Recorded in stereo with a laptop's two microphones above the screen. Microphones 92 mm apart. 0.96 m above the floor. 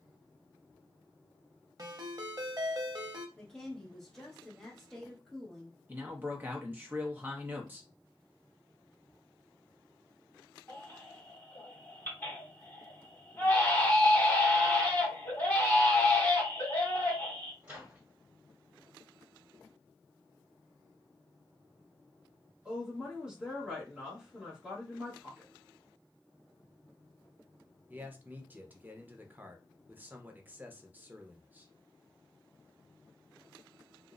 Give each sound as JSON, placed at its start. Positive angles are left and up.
{"t": 1.8, "sound": "a ringtone", "side_deg": -45, "distance_m": 0.6}
{"t": 3.4, "sound": "a woman speaking", "side_deg": 5, "distance_m": 0.9}
{"t": 5.9, "sound": "a man speaking", "side_deg": -20, "distance_m": 0.6}
{"t": 10.7, "sound": "a baby crying", "side_deg": 20, "distance_m": 1.7}
{"t": 17.6, "sound": "a microwave", "side_deg": -15, "distance_m": 1.6}
{"t": 22.6, "sound": "a woman speaking", "side_deg": -10, "distance_m": 1.0}
{"t": 27.9, "sound": "a man speaking", "side_deg": -20, "distance_m": 0.5}